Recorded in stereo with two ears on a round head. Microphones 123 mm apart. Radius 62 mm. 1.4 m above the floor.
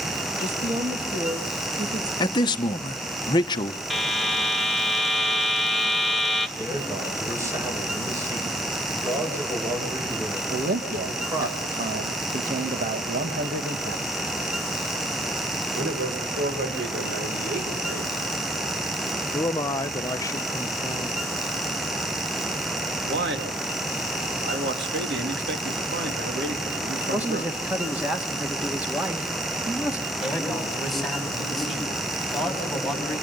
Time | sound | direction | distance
0.4 | a woman speaking | 45° right (ahead or behind) | 2.5 m
2.2 | a man speaking | 30° left (ahead or behind) | 0.9 m
3.9 | a buzzer | centre (ahead or behind) | 1.3 m
6.6 | a man speaking | 20° right (ahead or behind) | 6.5 m
10.5 | a man speaking | 65° right (ahead or behind) | 1.7 m
15.7 | a man speaking | 80° right | 4.5 m
19.3 | a man speaking | 25° left (ahead or behind) | 1.0 m
23.1 | a man speaking | 75° right (ahead or behind) | 2.5 m
27.0 | a man speaking | 5° right (ahead or behind) | 2 m
30.2 | a man speaking | centre (ahead or behind) | 8.5 m